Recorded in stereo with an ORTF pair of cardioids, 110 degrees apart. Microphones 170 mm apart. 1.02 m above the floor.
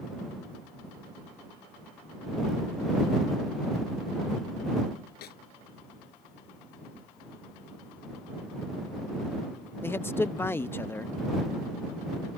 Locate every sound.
5.2 s a snare drum: 65° left
9.8 s a man speaking: 15° left